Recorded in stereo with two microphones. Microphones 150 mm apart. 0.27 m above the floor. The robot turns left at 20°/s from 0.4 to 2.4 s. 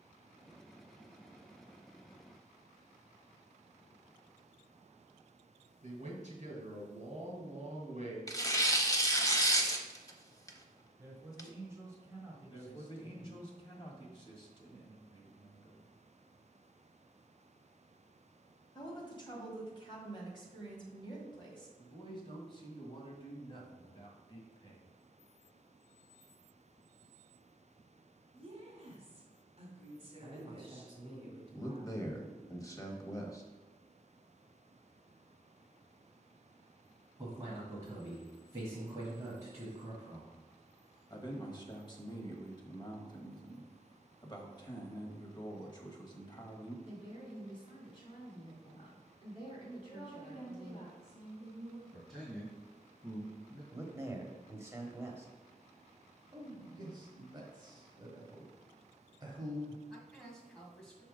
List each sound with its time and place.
5.8 s a man speaking: 50° right (ahead or behind), 1.7 m
8.3 s tearing paper: 25° left (ahead or behind), 0.6 m
11.0 s a man speaking: 20° right (ahead or behind), 1.4 m
12.5 s a man speaking: 35° left (ahead or behind), 1.5 m
18.8 s a woman speaking: 30° left (ahead or behind), 1.8 m
21.8 s a man speaking: 35° left (ahead or behind), 1.6 m
28.3 s a woman speaking: 40° right (ahead or behind), 2 m
30.2 s a man speaking: 40° right (ahead or behind), 2 m
31.5 s a man speaking: 25° left (ahead or behind), 1.0 m
37.2 s a man speaking: 25° right (ahead or behind), 1.5 m
41.1 s a man speaking: 30° left (ahead or behind), 1.1 m
46.9 s a woman speaking: 35° left (ahead or behind), 2.5 m
49.9 s a woman speaking: 40° left (ahead or behind), 1.8 m
51.9 s a man speaking: centre (ahead or behind), 2 m
53.7 s a man speaking: 20° right (ahead or behind), 0.9 m
56.3 s a man speaking: 30° right (ahead or behind), 1.0 m
59.9 s a man speaking: 5° left (ahead or behind), 1.8 m